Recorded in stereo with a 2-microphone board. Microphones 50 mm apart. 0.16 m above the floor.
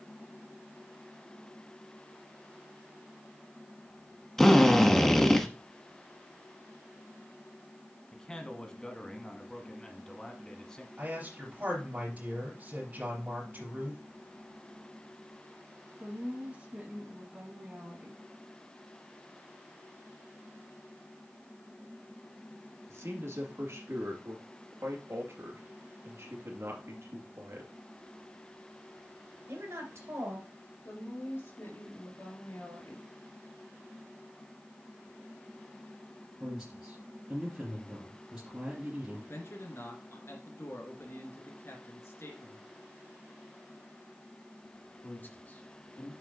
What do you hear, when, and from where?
4.4 s a drill: 10° left (ahead or behind), 1.0 m
8.1 s a man speaking: 15° left (ahead or behind), 1.3 m
11.0 s a man speaking: 30° right (ahead or behind), 3.5 m
16.0 s a woman speaking: 25° right (ahead or behind), 1.4 m
22.9 s a man speaking: 60° right (ahead or behind), 2.5 m
29.5 s a woman speaking: 65° right (ahead or behind), 3 m
30.9 s a woman speaking: 65° left (ahead or behind), 4 m
36.4 s a man speaking: 15° right (ahead or behind), 2.5 m
39.3 s a man speaking: 60° left (ahead or behind), 1.9 m
45.0 s a man speaking: 45° left (ahead or behind), 2 m